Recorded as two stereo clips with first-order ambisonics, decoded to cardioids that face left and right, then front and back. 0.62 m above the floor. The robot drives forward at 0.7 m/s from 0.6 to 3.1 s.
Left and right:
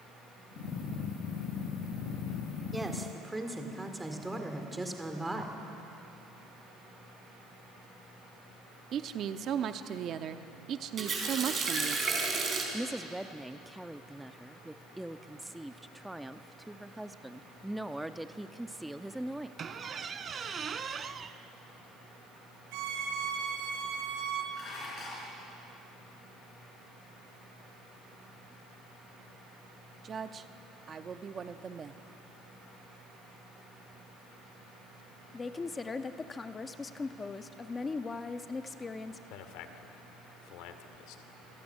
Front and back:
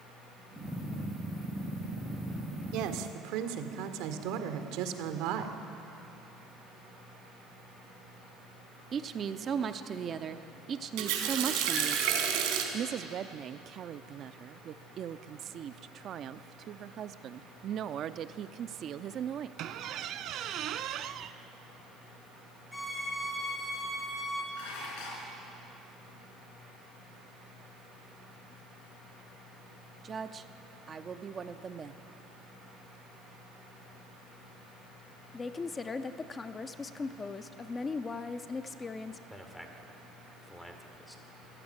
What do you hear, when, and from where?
2.7 s a woman speaking: 170° right, 1.7 m; by 5.6 s 175° right, 1.9 m
8.9 s a woman speaking: 125° right, 0.8 m
11.0 s a running tap: 160° right, 3.5 m
12.7 s a woman speaking: 175° right, 0.6 m
19.6 s a squeak: 150° right, 0.7 m
22.7 s a violin: 80° right, 3 m
24.5 s dishes clattering: 30° left, 5 m
30.0 s a woman speaking: 135° right, 0.7 m
35.3 s a woman speaking: 40° left, 0.7 m
39.3 s a man speaking: 85° left, 1.9 m